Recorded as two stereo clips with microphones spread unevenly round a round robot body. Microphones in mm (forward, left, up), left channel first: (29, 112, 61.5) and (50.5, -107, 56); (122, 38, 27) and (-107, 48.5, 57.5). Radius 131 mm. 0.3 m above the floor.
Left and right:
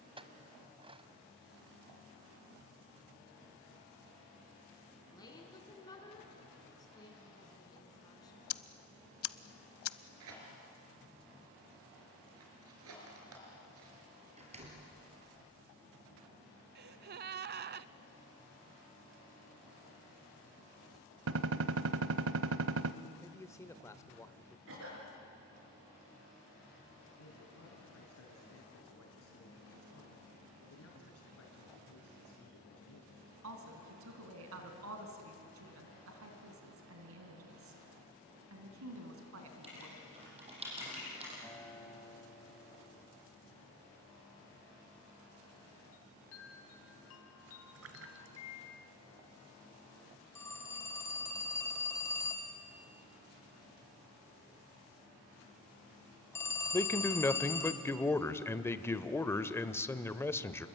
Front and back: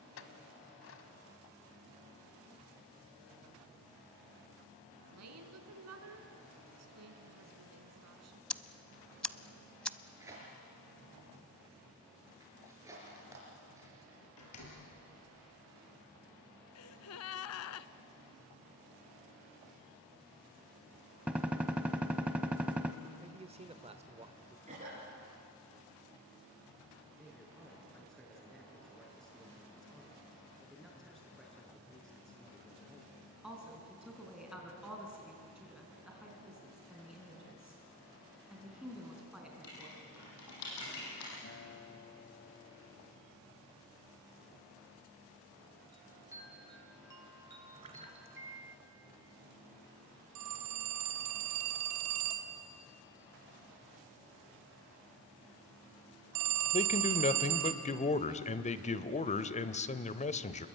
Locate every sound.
0.2 s a clink: 20° right, 1.4 m
5.1 s a woman speaking: 170° left, 3 m
8.5 s ticking: 80° left, 0.8 m
10.2 s tearing paper: 105° right, 4.5 m
14.4 s a door slam: 25° right, 5 m
16.8 s a gasp: 40° right, 0.5 m
21.3 s a gunshot: 95° right, 0.8 m
23.2 s a man speaking: 150° left, 0.9 m
24.7 s a cough: 120° right, 4.5 m
27.2 s a man speaking: 85° left, 5.5 m
33.4 s a woman speaking: 95° right, 3.5 m
39.6 s writing: 20° right, 9 m
41.4 s a guitar: 15° left, 2.5 m
45.9 s a chime: 100° left, 3 m
47.8 s a splash: 115° right, 1.4 m
50.4 s a phone ringing: 175° left, 1.4 m
56.7 s a man speaking: 20° left, 1.1 m